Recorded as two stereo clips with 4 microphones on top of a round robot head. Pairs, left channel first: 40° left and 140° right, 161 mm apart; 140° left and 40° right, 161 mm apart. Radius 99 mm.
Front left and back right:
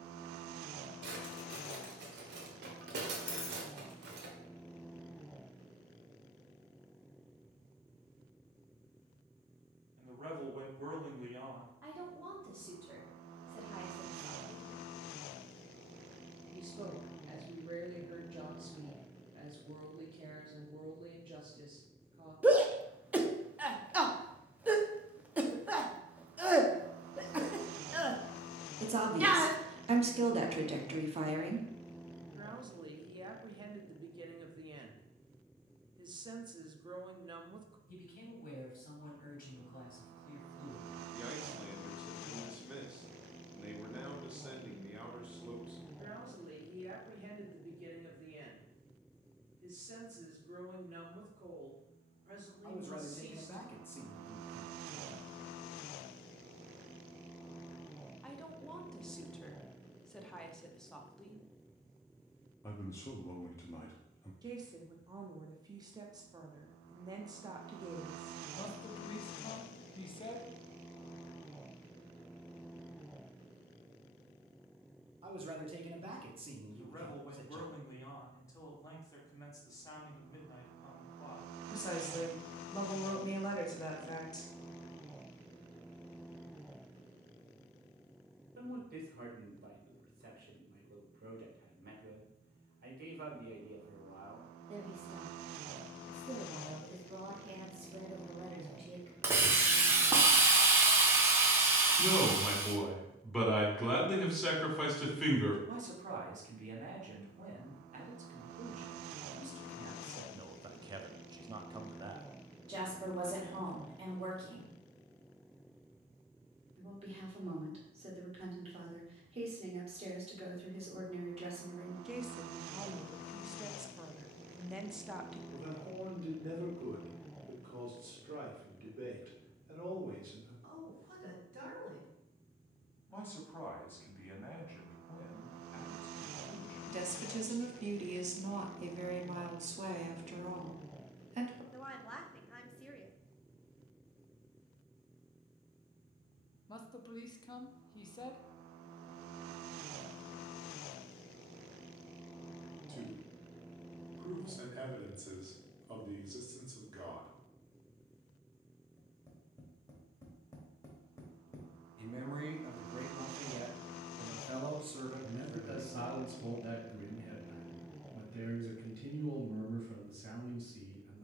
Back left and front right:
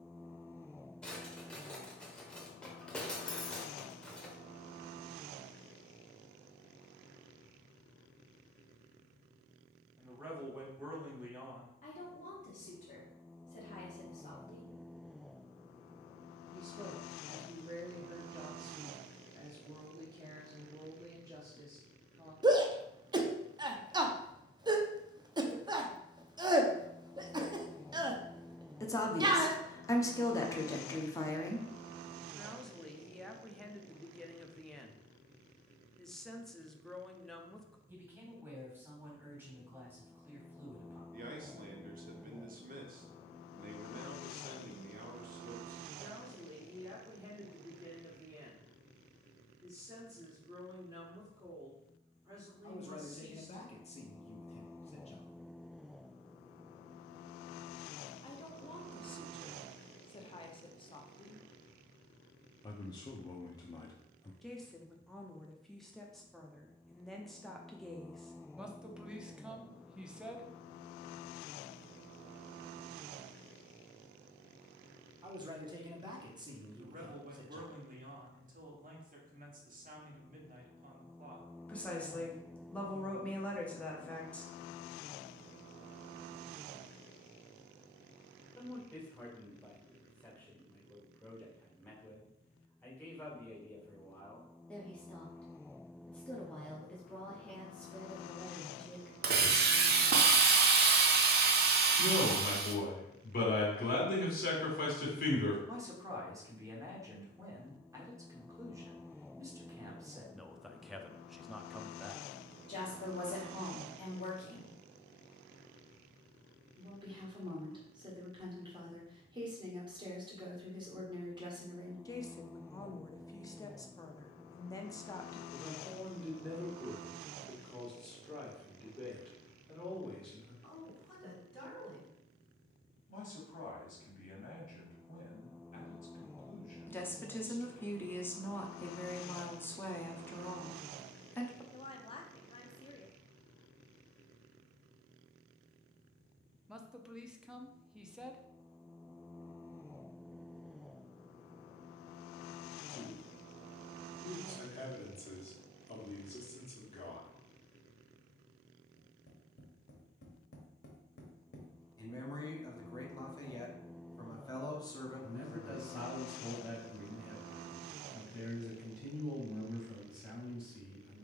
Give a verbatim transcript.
And the revel went whirlingly on. I don't want a suitor, said Hyacinth softly. He spoke, as we rarely heard John speak, as worldly cares and worldly injustice talked. It's obvious. I'm skilled at trajectory firing. Drowsily, he apprehended the beginning of the end. His senses growing numb with... He became aware of someone urging a glass of clear fluid. The Icelanders had been dismissed, and they were now descending the outer slopes. Drowsily, he apprehended the beginning of the end. His senses growing numb with cold, presently... I was rather taken aback at seeing him. I don't want a suitor, said Hyacinth softly. I've been so lonely tonight. Jason went onward a few steps further, and then stopped to gaze. Must the priest come? He said. I was rather taken aback at seeing you. The revel went whirlingly on, until at length there commenced the sounding of midnight upon the clock. Precisely. Lovell wrote me a letter to that effect. Somewhat disheartened by the reception my little project had met with, I gave up the idea for a while. There he stopped. Still a while, his broad hands spread over the letter to Jake. No, my boy, but I'd gladly have sacrificed a finger. My surprise can be imagined when, at its conclusion, Mister Camp said, "No, that Kevin, she's not coming back." Jasper was at home and working. It won't be half a moment, said the repentant father, hastening upstairs to go through his ordinary dressing room. Jason followed a few steps further, and then stopped. The horn did never good. It caused strife and debate, and always in her. Oh, what a darling! My surprise can be imagined when, at its conclusion... Despotism of beauty is not a very mild sway after all. And no, I'm laughing. I'm serious. Must the police come? He said. Two. Proofs and evidences of the existence of God. In memory of the great Lafayette, from a fellow servant, never does silence hold that green head, but there is a continual murmur from the sounding sea.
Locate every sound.
1.0 s a drawer: 135° right, 1.0 m
3.3 s a dropped coin: 75° left, 1.1 m
10.0 s a man speaking: 115° right, 1.8 m
11.8 s a woman speaking: 150° left, 1.1 m
16.5 s a woman speaking: 95° right, 0.9 m
22.4 s a shout: 70° right, 0.7 m
28.8 s a woman speaking: 160° right, 0.9 m
32.4 s a woman speaking: 135° right, 0.7 m
37.9 s a man speaking: 35° left, 2.0 m
41.1 s a man speaking: 60° right, 1.1 m
46.0 s a woman speaking: 110° right, 1.7 m
52.6 s a man speaking: 115° left, 0.8 m
58.2 s a woman speaking: 125° left, 0.8 m
62.6 s a man speaking: 95° left, 0.7 m
64.4 s a woman speaking: 135° right, 0.6 m
68.6 s a man speaking: 40° left, 0.7 m
75.2 s a man speaking: 95° right, 1.2 m
76.7 s a man speaking: 25° right, 1.1 m
81.7 s a woman speaking: 65° left, 1.2 m
88.5 s a man speaking: 140° right, 2 m
94.7 s a woman speaking: 140° right, 0.9 m
99.2 s a hiss: 65° right, 0.6 m
102.0 s a man speaking: 130° left, 2 m
105.7 s a man speaking: 110° right, 1.4 m
110.3 s a man speaking: 125° right, 0.6 m
112.7 s a woman speaking: 170° left, 1.6 m
116.8 s a woman speaking: 95° right, 1.8 m
122.0 s a woman speaking: 140° left, 0.6 m
125.5 s a man speaking: 135° right, 2 m
130.6 s a woman speaking: 160° right, 2 m
133.1 s a man speaking: 115° left, 1.7 m
136.9 s a woman speaking: 150° right, 0.8 m
141.7 s a woman speaking: 125° left, 0.7 m
146.7 s a man speaking: 40° left, 0.6 m
152.9 s a man speaking: 170° left, 1.7 m
159.0 s tapping: 115° left, 0.9 m
162.0 s a man speaking: 170° right, 1.0 m
165.2 s a man speaking: 130° right, 2.5 m